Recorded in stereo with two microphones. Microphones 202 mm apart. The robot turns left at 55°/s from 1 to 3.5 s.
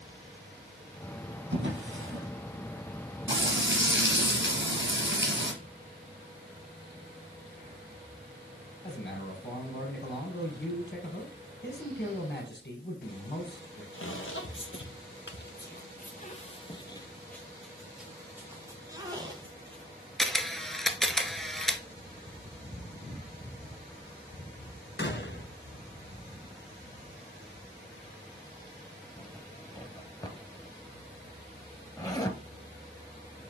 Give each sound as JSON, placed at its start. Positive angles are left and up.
{"t": 1.5, "sound": "a drawer", "side_deg": -60, "distance_m": 3.5}
{"t": 3.3, "sound": "frying", "side_deg": -70, "distance_m": 3.5}
{"t": 8.8, "sound": "a man speaking", "side_deg": 60, "distance_m": 4.0}
{"t": 13.9, "sound": "footsteps", "side_deg": 85, "distance_m": 2.0}
{"t": 20.2, "sound": "a camera shutter", "side_deg": 5, "distance_m": 0.9}
{"t": 25.0, "sound": "a gunshot", "side_deg": 65, "distance_m": 1.0}
{"t": 29.2, "sound": "a zipper", "side_deg": 20, "distance_m": 1.1}